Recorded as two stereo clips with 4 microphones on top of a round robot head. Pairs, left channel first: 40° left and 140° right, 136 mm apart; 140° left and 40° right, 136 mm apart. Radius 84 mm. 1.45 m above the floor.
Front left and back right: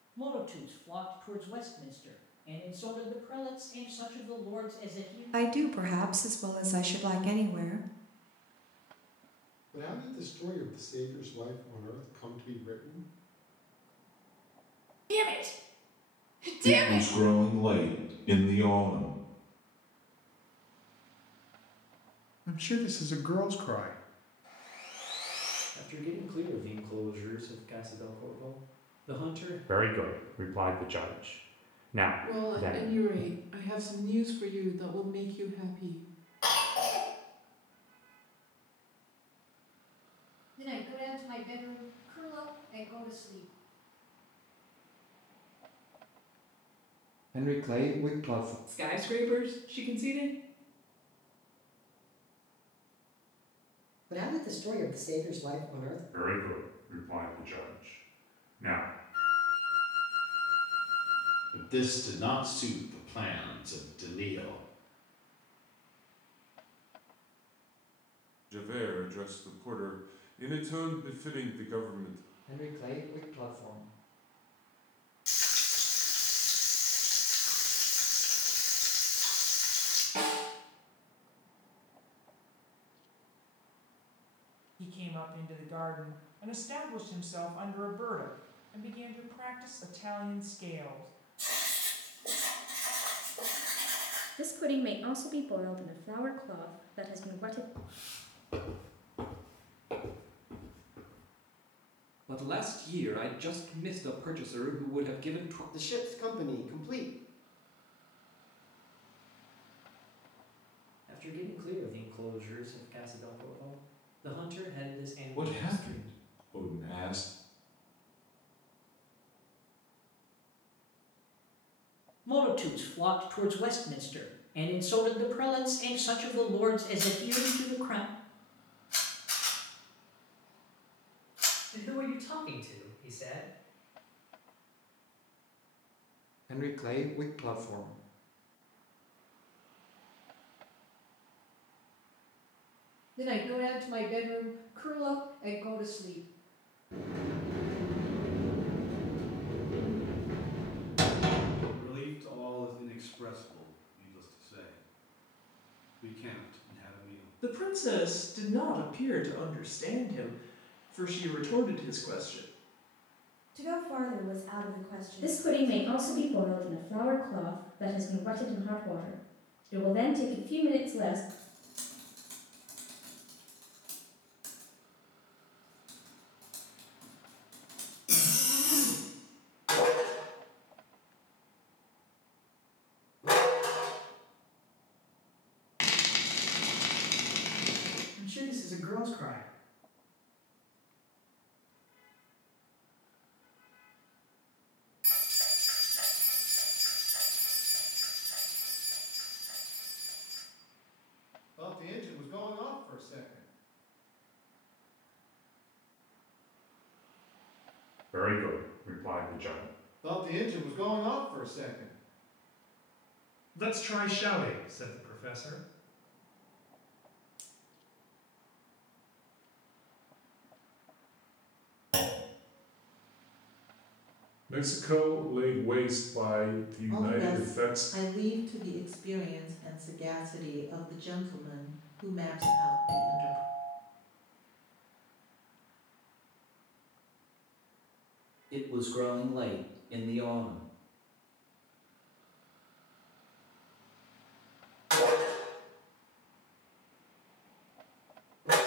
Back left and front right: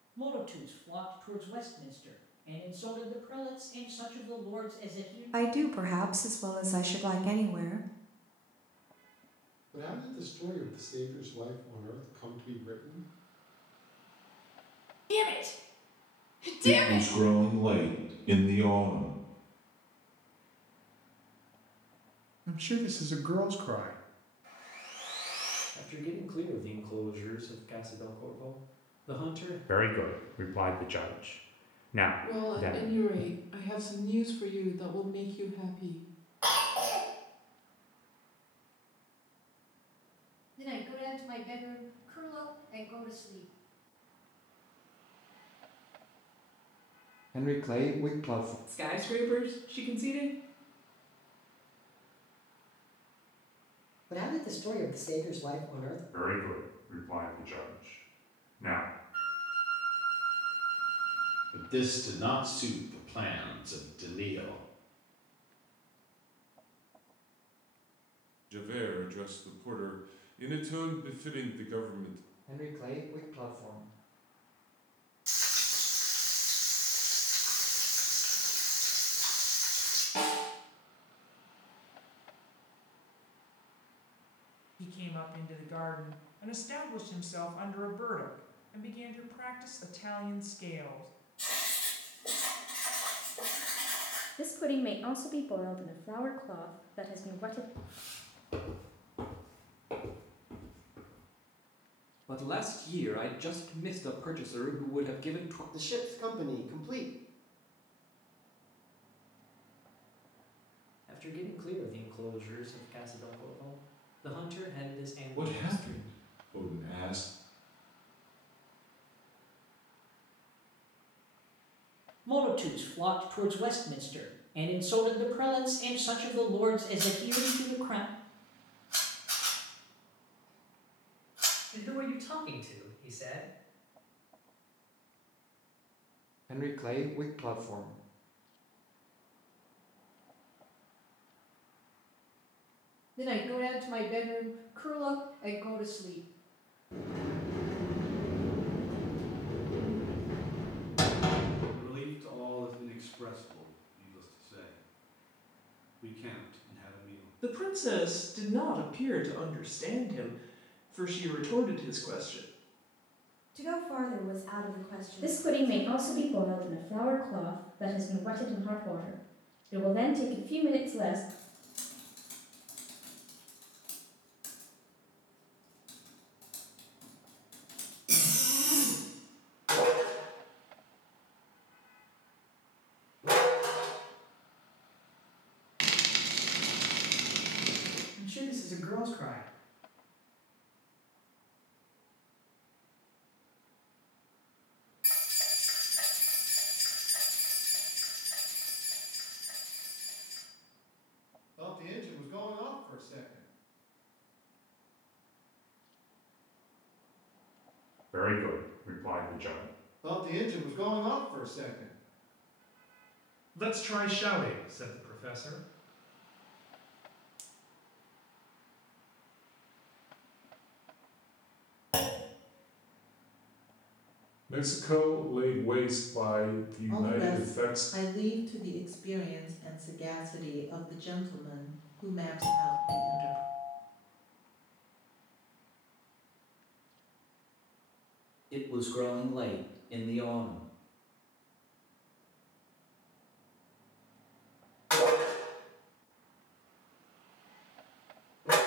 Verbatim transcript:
Multitudes flocked towards Westminster, and insulted the prelates and such of the lords as adhered. I do, perhaps, as well as I should like anywhere. But how did the story of the Savior's life on earth come to be written? Damn it! Damn it! It was growing late in the autumn. I'm sure this is a girl's cry. After getting clear of the enclosures of Casa del Corvo, the hunter... Very good, replied the judge. Now, well, at then... any rate, I have some news for you that will make you happy. Then I go down to my bedroom, curl up, and go to sleep. Henry Clay, Wycliffe. Skyscrapers, she conceded. But how did the story of the Savior's life on earth? Very good, replied the judge. Now. But this did not suit the plans of Delisle. Javert addressed the porter in a tone befitting the government. Henry Clay, Wycliffe platform. He came up into the garden and established himself under a burdock and began to practice Italian scales. This pudding may also be boiled in a flour cloth that has been wetted. But last year I just missed a purchaser who would have given tw- the ship's company complete. After getting clear of the enclosures of Casa del Corvo, the hunter headed his hand. What happened? Odin asked. Multitudes flocked towards Westminster, and insulted the prelates and such of the lords as adhering to the crown. And who are you talking to? He said. Henry Clay, Whig platform. Then I go down to my bedroom, curl up, and go to sleep. Relief to all is inexpressible, needless to say. We camped and had a meal. The princess did not appear to understand him, for she retorted his question. To go farther was out of the question. This pudding may also be boiled in a flour cloth that has been wetted in hot water. It will then take a few minutes less. I'm sure this is a girl's cry. The engine was going off for a second. Very good, replied the judge. Thought the engine was going off for a second. Let's try shouting, said the professor. Mexico laid waste by the United Effects. I leave to the experience and sagacity of the gentleman who maps out the enterprise. It was growing late in the autumn.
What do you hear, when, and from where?
0.2 s a man speaking: 85° right, 0.7 m; by 5.2 s straight ahead, 3 m
5.3 s a woman speaking: 115° right, 0.5 m
9.7 s a man speaking: 15° left, 1.8 m
15.1 s a shout: 175° right, 0.5 m
16.6 s a man speaking: 10° left, 1.9 m
22.5 s a man speaking: 5° left, 0.6 m
24.4 s sawing: 20° right, 1.2 m
25.8 s a man speaking: 155° right, 1.4 m
29.7 s a man speaking: 170° left, 0.6 m
32.2 s a woman speaking: 160° right, 0.8 m
36.4 s a cough: 40° left, 1.4 m
40.6 s a woman speaking: 115° right, 2 m
47.3 s a man speaking: 135° right, 0.6 m
48.7 s a man speaking: 115° right, 1.3 m
54.1 s a man speaking: 150° right, 1.4 m
56.1 s a man speaking: 155° right, 2.5 m
59.1 s a flute: 110° right, 1.1 m
61.5 s a man speaking: 25° left, 2.5 m
68.5 s a man speaking: 70° right, 0.7 m
72.5 s a man speaking: 35° left, 1.2 m
75.3 s frying: 30° left, 1.1 m
80.2 s a snare drum: 170° right, 1.9 m
84.8 s a woman speaking: 165° left, 0.8 m
91.4 s writing: 135° right, 2.5 m
94.4 s a woman speaking: 140° right, 0.6 m
97.8 s footsteps: 50° right, 1.8 m; by 101.2 s 135° right, 2 m
102.3 s a man speaking: 150° right, 0.9 m
105.7 s a man speaking: 25° left, 1.1 m
111.1 s a man speaking: 130° right, 1.4 m
115.3 s a man speaking: 15° right, 1.7 m
122.3 s a man speaking: 15° left, 1.0 m
127.0 s a camera shutter: 30° left, 1.6 m
131.7 s a man speaking: 15° left, 2.5 m
136.5 s a man speaking: 40° left, 0.8 m
143.2 s a woman speaking: 115° right, 0.8 m
146.9 s a sliding door: 150° right, 0.9 m
151.8 s a man speaking: 35° left, 2 m
157.4 s a woman speaking: 45° left, 1.9 m
163.6 s a woman speaking: 125° right, 2.5 m
165.2 s a woman speaking: 30° left, 1.4 m
171.3 s typing on a keyboard: 170° left, 0.9 m
178.1 s a zipper: straight ahead, 1.4 m
179.7 s dishes clattering: 10° right, 2 m
185.8 s frying: 35° right, 0.6 m
188.2 s a man speaking: 140° right, 2.5 m
195.0 s keys jangling: 120° right, 2 m
201.6 s a man speaking: 10° right, 1.9 m
208.1 s a man speaking: 105° right, 1.4 m
210.0 s a man speaking: 105° right, 1.5 m
213.6 s a man speaking: 40° left, 2 m
217.4 s a pop: 85° right, 0.7 m
221.9 s a clunk: 145° right, 0.6 m
224.5 s a man speaking: 160° right, 1.1 m
226.9 s a woman speaking: 150° right, 1.8 m
232.4 s a doorbell: 115° right, 1.9 m
238.5 s a man speaking: 135° right, 2.5 m
244.9 s dishes clattering: 140° right, 2.5 m